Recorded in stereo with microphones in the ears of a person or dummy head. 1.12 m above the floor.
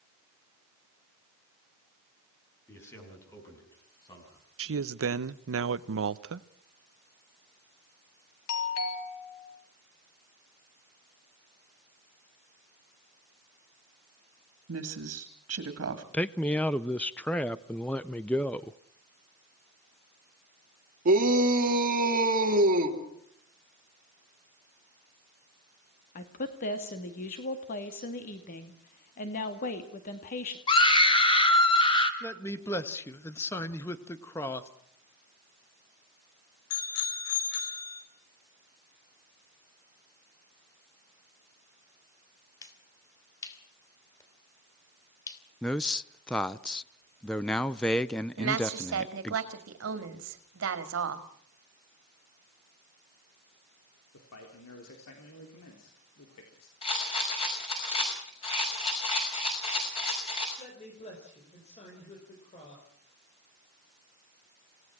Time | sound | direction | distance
2.7 | a man speaking | 10° left (ahead or behind) | 8 m
4.6 | a man speaking | 70° right (ahead or behind) | 0.8 m
8.5 | a doorbell | 75° left (ahead or behind) | 4 m
14.7 | a woman speaking | 70° right (ahead or behind) | 2.5 m
16.1 | a man speaking | 5° left (ahead or behind) | 0.5 m
21.1 | a shout | 50° right (ahead or behind) | 3 m
26.1 | a woman speaking | 45° left (ahead or behind) | 2.5 m
30.7 | a scream | 25° left (ahead or behind) | 3.5 m
32.2 | a man speaking | 10° left (ahead or behind) | 1.4 m
36.7 | a bicycle bell | 65° left (ahead or behind) | 3.5 m
42.6 | a finger snap | 15° left (ahead or behind) | 3 m
45.6 | a man speaking | 5° left (ahead or behind) | 0.5 m
48.4 | a woman speaking | 70° right (ahead or behind) | 2 m
54.1 | a man speaking | 80° left | 3.5 m
56.8 | a rattle | 30° left (ahead or behind) | 6 m
60.6 | a man speaking | 35° left (ahead or behind) | 5.5 m